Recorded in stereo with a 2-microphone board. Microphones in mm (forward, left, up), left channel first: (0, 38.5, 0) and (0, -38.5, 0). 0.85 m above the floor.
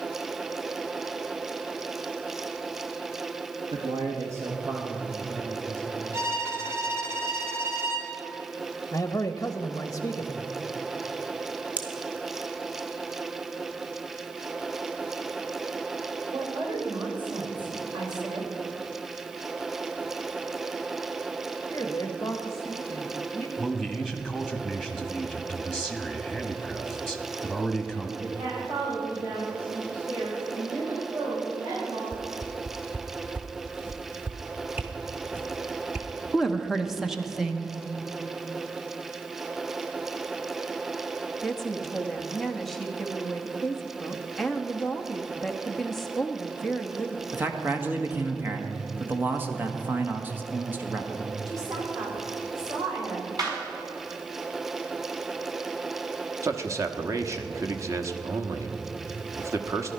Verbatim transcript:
But why are they so fond of me? I have heard a cousin of mine speak of him. What utter nonsense, I said. Here, they're gone to see. Among the ancient cultured nations of Egypt and Assyria, handicrafts had already come. The cat followed me down the stairs and then the road and home. Who ever heard of such a thing? Nancy told Aunt Hannah she had given away the crazy book and the dolly that had been scolded very little. The fact gradually became apparent that the loss of that fine ox was almost irreparable. She somehow saw it. Such a separation could exist only if the person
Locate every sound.
3.7 s a man speaking: 45° right (ahead or behind), 1.6 m; by 6.0 s 15° left (ahead or behind), 2 m
6.1 s a violin: 35° right (ahead or behind), 2.5 m
8.9 s a man speaking: 30° left (ahead or behind), 0.7 m
11.8 s a pop: 15° right (ahead or behind), 1.8 m
16.3 s a woman speaking: 65° right (ahead or behind), 3 m
21.7 s a woman speaking: 35° left (ahead or behind), 1.3 m
23.6 s a man speaking: 5° right (ahead or behind), 1.3 m
28.2 s a woman speaking: 65° right (ahead or behind), 5 m
32.1 s a whoosh: 20° right (ahead or behind), 1.8 m
36.3 s a woman speaking: 5° right (ahead or behind), 0.9 m
41.4 s a woman speaking: 5° left (ahead or behind), 1.2 m
47.3 s a man speaking: 25° right (ahead or behind), 1.4 m
51.5 s a woman speaking: 50° right (ahead or behind), 4 m
53.4 s a clap: 50° right (ahead or behind), 5 m
56.4 s a man speaking: 35° right (ahead or behind), 1.0 m